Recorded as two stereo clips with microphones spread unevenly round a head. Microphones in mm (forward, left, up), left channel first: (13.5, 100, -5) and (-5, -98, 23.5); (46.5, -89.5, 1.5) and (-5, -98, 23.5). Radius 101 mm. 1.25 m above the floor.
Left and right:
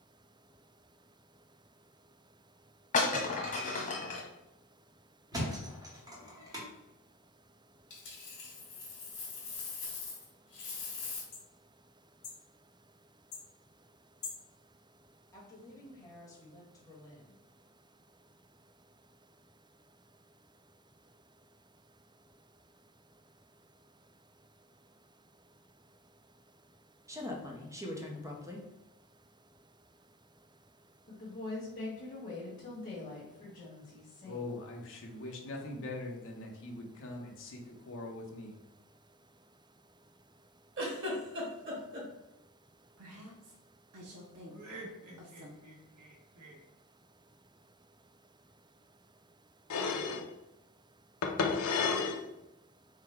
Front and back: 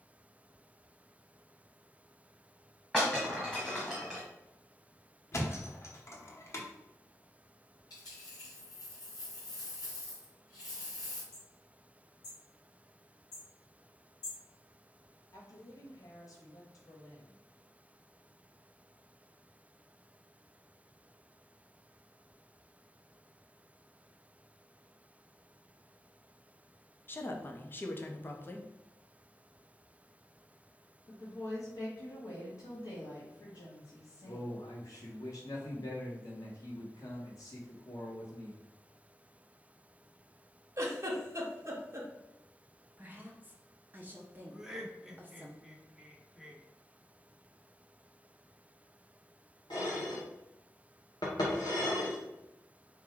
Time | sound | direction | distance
2.9 | breaking glass | 115° left | 1.2 m
5.3 | a thud | 35° right | 1.1 m
7.9 | a dropped coin | 55° left | 2 m
11.3 | hammering | 40° left | 1.3 m
15.3 | a woman speaking | 10° left | 1.4 m
27.1 | a woman speaking | 15° right | 0.8 m
31.1 | a woman speaking | 30° left | 1.7 m
34.2 | a man speaking | 55° left | 0.9 m
40.8 | a giggle | 125° right | 1.2 m
43.0 | a woman speaking | 105° right | 0.8 m
44.5 | laughter | 85° right | 1.2 m
49.7 | dishes clattering | 70° left | 0.6 m